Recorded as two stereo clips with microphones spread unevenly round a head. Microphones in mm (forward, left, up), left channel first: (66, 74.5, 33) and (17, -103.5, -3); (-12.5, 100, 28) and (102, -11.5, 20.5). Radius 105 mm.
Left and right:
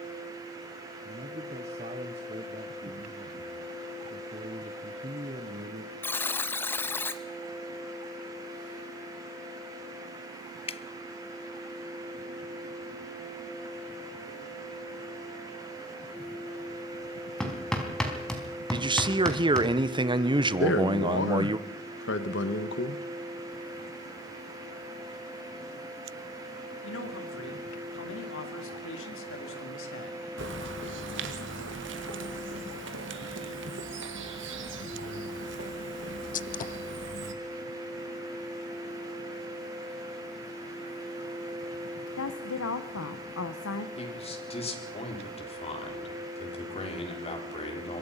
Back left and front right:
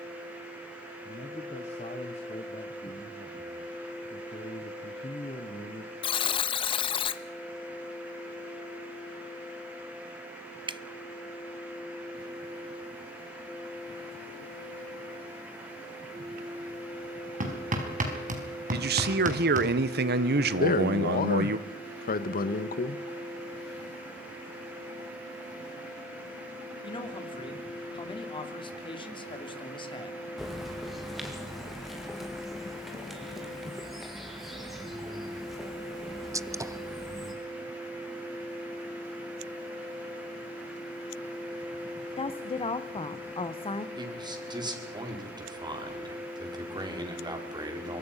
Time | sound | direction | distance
1.1 | a man speaking | 165° right | 1.2 m
6.0 | a buzzer | 125° left | 0.7 m
10.7 | dripping | 15° left | 1.0 m
17.4 | hammering | 10° right | 4.5 m
18.7 | a man speaking | 45° right | 1.4 m
20.6 | a man speaking | 110° left | 1.6 m
26.8 | a man speaking | 80° left | 3 m
30.4 | a bird | 135° right | 1.8 m
36.3 | a gunshot | 25° left | 0.6 m
42.2 | a woman speaking | 80° left | 1.3 m
44.0 | a man speaking | 20° left | 4.5 m